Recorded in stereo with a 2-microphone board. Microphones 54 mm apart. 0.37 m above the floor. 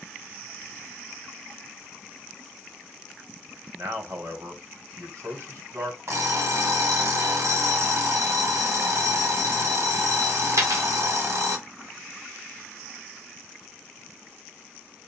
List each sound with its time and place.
3.8 s a man speaking: 65° right (ahead or behind), 1.8 m
6.1 s an alarm clock: 65° right (ahead or behind), 1.5 m
10.6 s a dropped coin: 75° right (ahead or behind), 1.3 m